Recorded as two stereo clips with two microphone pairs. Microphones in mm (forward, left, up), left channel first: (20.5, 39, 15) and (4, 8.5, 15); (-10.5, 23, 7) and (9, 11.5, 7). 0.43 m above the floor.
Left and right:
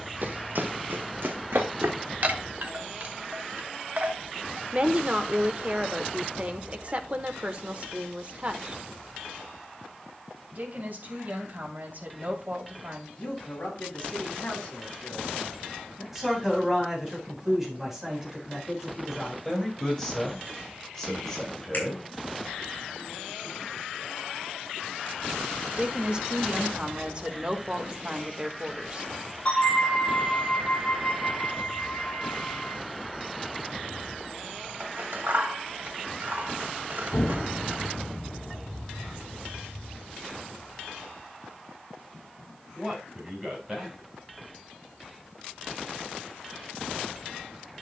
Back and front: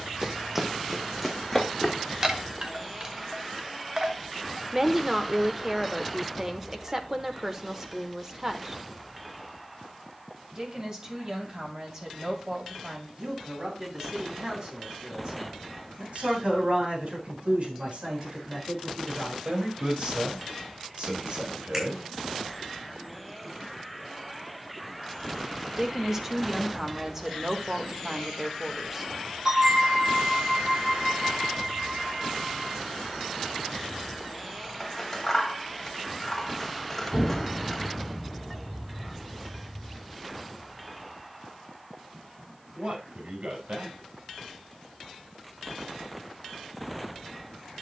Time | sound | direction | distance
0.2 | running footsteps | 105° right | 0.8 m
2.2 | a chime | 90° right | 1.0 m
4.7 | a woman speaking | 90° right | 0.9 m
10.6 | a woman speaking | 90° right | 2.5 m
13.2 | a man speaking | 10° left | 6.5 m
16.0 | a man speaking | 35° right | 3.5 m
19.4 | a man speaking | 10° right | 3 m
21.7 | a finger snap | 30° left | 5 m
25.8 | a woman speaking | 90° right | 1.2 m
29.4 | a bell | 20° left | 5.5 m
34.8 | scissors | 140° right | 1.3 m
37.1 | an explosion | 20° left | 3 m
42.7 | a man speaking | 35° right | 4 m